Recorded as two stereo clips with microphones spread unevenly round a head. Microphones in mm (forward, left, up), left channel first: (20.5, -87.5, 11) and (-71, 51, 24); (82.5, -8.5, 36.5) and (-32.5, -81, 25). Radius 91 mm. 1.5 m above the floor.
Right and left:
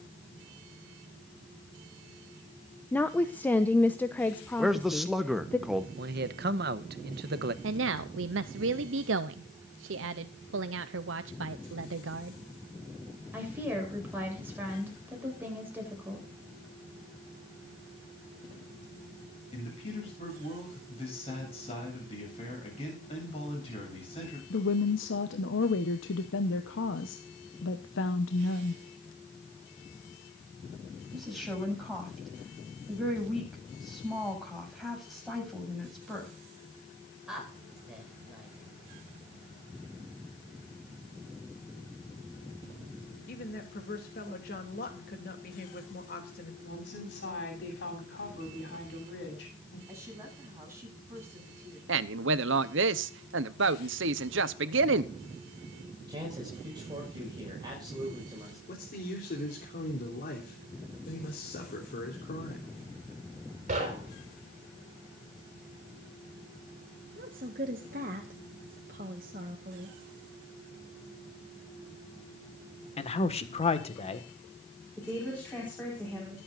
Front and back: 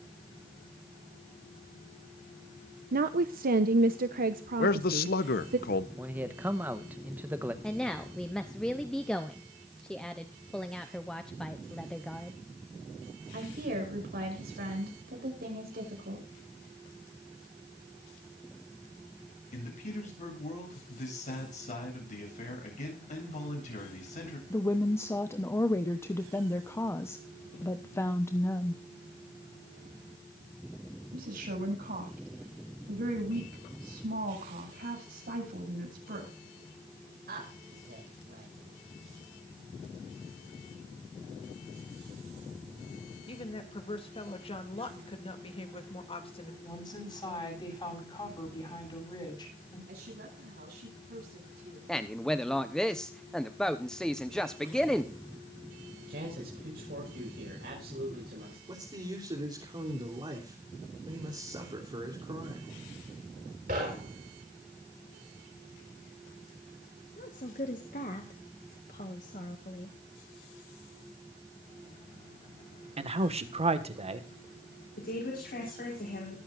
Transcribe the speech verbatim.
Notwithstanding Mister Craig's prophecy... Where's the sluggard, Colton? When he had come out into the glade. And now, we must really be going, she added, pulling out her watch by its leather guard. I fear, replied his friend, that the thing is difficult. In the Petersburg world, this sad side of the affair again involuntarily centered. The women sought an orator to defend their cause, but found none. Missus Sherwin coughed. A very weak, small cough, half stifled in its birth. Ah, said Even that perverse fellow John Lutton could not behave with more obstinate. Once inside, they found cover behind a ridge. As she left the house, she burst into tears. And in weather like this, and the boating season just beginning. Chances pitchfork you here, absolutely to myself. What's the use of his coming to life when he must suffer for his crime? Not so good as that, said Polly sorrowfully. And how she cried today. The deed was transferred to him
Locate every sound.
2.9 s a woman speaking: 135° right, 0.8 m
4.6 s a man speaking: 35° left, 0.9 m
6.0 s a man speaking: 130° left, 0.9 m
7.6 s a woman speaking: 120° left, 0.6 m
13.3 s a woman speaking: 160° right, 7.5 m
19.5 s a man speaking: 5° left, 8.5 m
24.5 s a woman speaking: 40° right, 1.0 m
31.1 s a woman speaking: 145° right, 8 m
37.3 s a woman speaking: 150° right, 7.5 m
43.3 s a woman speaking: 15° right, 2.5 m
46.6 s a woman speaking: 25° right, 8.5 m
49.9 s a woman speaking: 165° right, 9.5 m
51.9 s a man speaking: 120° left, 0.9 m
56.1 s a man speaking: 170° right, 6 m
58.7 s a man speaking: 90° right, 3.5 m
63.7 s knocking: 170° left, 5 m
67.2 s a woman speaking: 80° left, 1.4 m
73.0 s a man speaking: 110° right, 1.7 m
75.0 s a woman speaking: 25° left, 5 m